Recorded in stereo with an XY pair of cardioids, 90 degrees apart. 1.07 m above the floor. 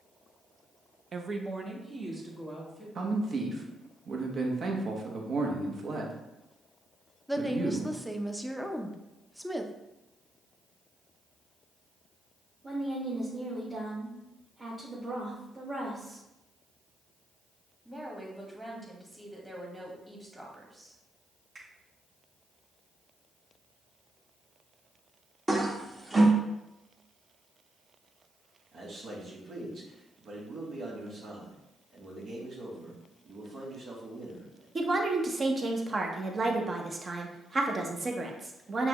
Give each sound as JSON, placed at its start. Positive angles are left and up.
{"t": 1.1, "sound": "a woman speaking", "azimuth_deg": -45, "distance_m": 0.6}
{"t": 3.0, "sound": "a man speaking", "azimuth_deg": -50, "distance_m": 1.0}
{"t": 7.3, "sound": "a woman speaking", "azimuth_deg": 0, "distance_m": 0.6}
{"t": 12.6, "sound": "a woman speaking", "azimuth_deg": -20, "distance_m": 1.3}
{"t": 17.9, "sound": "a woman speaking", "azimuth_deg": -10, "distance_m": 1.4}
{"t": 21.6, "sound": "a finger snap", "azimuth_deg": -55, "distance_m": 1.7}
{"t": 25.5, "sound": "a toilet flushing", "azimuth_deg": -20, "distance_m": 0.9}
{"t": 28.7, "sound": "a man speaking", "azimuth_deg": -65, "distance_m": 1.2}
{"t": 34.8, "sound": "a woman speaking", "azimuth_deg": -35, "distance_m": 0.9}